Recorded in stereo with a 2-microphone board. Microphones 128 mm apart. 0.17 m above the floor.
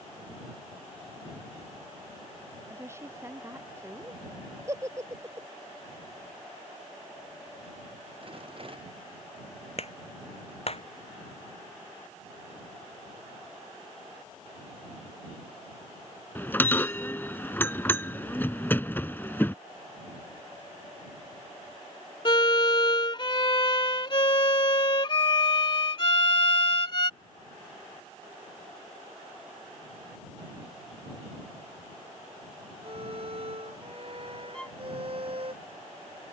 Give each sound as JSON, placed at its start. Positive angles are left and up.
{"t": 2.7, "sound": "a woman speaking", "side_deg": -20}
{"t": 4.7, "sound": "a giggle", "side_deg": -20}
{"t": 8.2, "sound": "a rattle", "side_deg": -45}
{"t": 9.8, "sound": "a clap", "side_deg": 50}
{"t": 16.4, "sound": "a bell", "side_deg": 15}
{"t": 22.2, "sound": "a violin", "side_deg": 40}
{"t": 32.8, "sound": "a violin", "side_deg": -50}
{"t": 34.5, "sound": "a violin", "side_deg": 5}